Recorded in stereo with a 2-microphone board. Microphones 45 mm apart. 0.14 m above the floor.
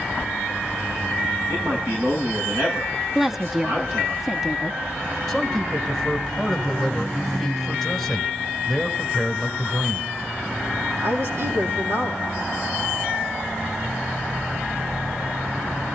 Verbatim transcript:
It might be lonelier than ever. Bless her, dear heart, said Gilbert. Some people prefer part of the liver and feet for dressing. They are prepared like the brain. I was eager for knowledge.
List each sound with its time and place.
1.5 s a man speaking: 65° right (ahead or behind), 9.5 m
3.1 s a woman speaking: 10° right (ahead or behind), 1.0 m
5.3 s a man speaking: 5° right (ahead or behind), 2 m
11.0 s a woman speaking: 65° right (ahead or behind), 6 m